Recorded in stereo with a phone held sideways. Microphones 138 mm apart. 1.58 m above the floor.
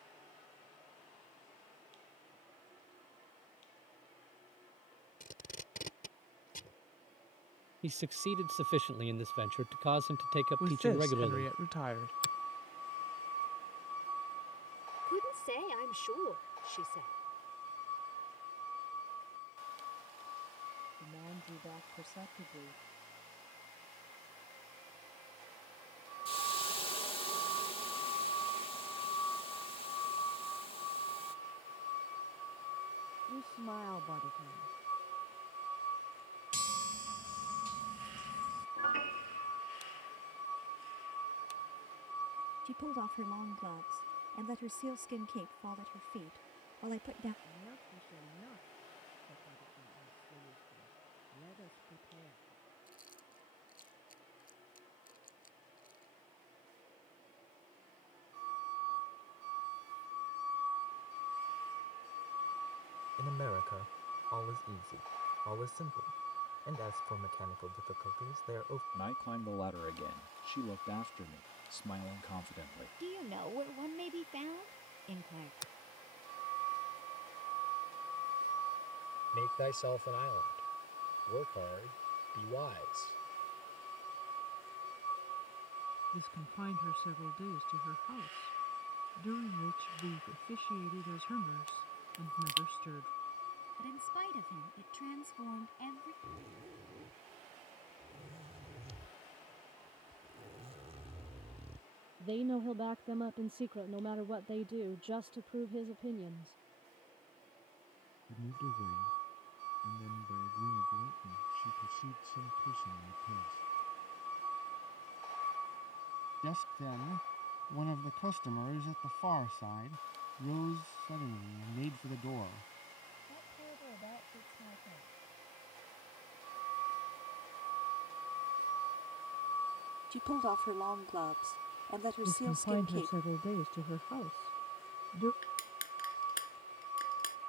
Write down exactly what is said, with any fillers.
He succeeded sufficiently in this venture to cause him to take up With teaching this, regularly. Henriette retired. Couldn't say, I'm sure, she said. The man drew back perceptibly. You smile, Buttercup. She pulled off her long gloves and let her sealskin cape fall at her feet, while I put down... Enough, we shall not, said Buttercup seriously. Let us prepare. In America, all is easy, all is simple, and as for mechanical difficulties, they are over. When I climbed the ladder again, she looked after me, smiling confidently. Do you know where one may be found? Inquired. Make thyself an island. Work hard, be wise. This confined her several days to her house, during which Booth officiated as her nurse and never stirred. But in spite of him, it transformed every... They know he'll back them up in secret no matter what they do, just to prove his opinions. He moved away, and then by a gleam of lightning, she perceived some person in the place. Just then, one of the customers at the far side rose suddenly and made for the door. That terrible about fits my face. She pulled off her long gloves and let her sealskin cape... This confined her several days to her house. Dur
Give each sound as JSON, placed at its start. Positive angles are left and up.
{"t": 5.2, "sound": "tape being pulled", "side_deg": 80}
{"t": 7.8, "sound": "a man speaking", "side_deg": -55}
{"t": 10.6, "sound": "a woman speaking", "side_deg": 5}
{"t": 12.2, "sound": "a finger snap", "side_deg": 35}
{"t": 15.1, "sound": "a woman speaking", "side_deg": 75}
{"t": 21.0, "sound": "a woman speaking", "side_deg": -30}
{"t": 26.2, "sound": "a hiss", "side_deg": 40}
{"t": 33.3, "sound": "a woman speaking", "side_deg": -5}
{"t": 36.5, "sound": "a chime", "side_deg": -70}
{"t": 38.8, "sound": "a piano", "side_deg": 80}
{"t": 42.6, "sound": "a woman speaking", "side_deg": -65}
{"t": 47.4, "sound": "a woman speaking", "side_deg": 10}
{"t": 52.9, "sound": "chewing", "side_deg": 80}
{"t": 63.2, "sound": "a man speaking", "side_deg": -30}
{"t": 68.9, "sound": "a man speaking", "side_deg": 35}
{"t": 73.0, "sound": "a woman speaking", "side_deg": -55}
{"t": 75.6, "sound": "a finger snap", "side_deg": 25}
{"t": 79.3, "sound": "a man speaking", "side_deg": 80}
{"t": 86.1, "sound": "a woman speaking", "side_deg": 10}
{"t": 92.1, "sound": "a pop", "side_deg": -70}
{"t": 93.8, "sound": "a woman speaking", "side_deg": 75}
{"t": 96.2, "sound": "a zipper", "side_deg": -45}
{"t": 102.2, "sound": "a woman speaking", "side_deg": -40}
{"t": 108.3, "sound": "a man speaking", "side_deg": 70}
{"t": 116.4, "sound": "a man speaking", "side_deg": 65}
{"t": 123.3, "sound": "a woman speaking", "side_deg": 60}
{"t": 130.1, "sound": "a woman speaking", "side_deg": -40}
{"t": 132.2, "sound": "a woman speaking", "side_deg": 45}
{"t": 135.4, "sound": "crushing", "side_deg": 85}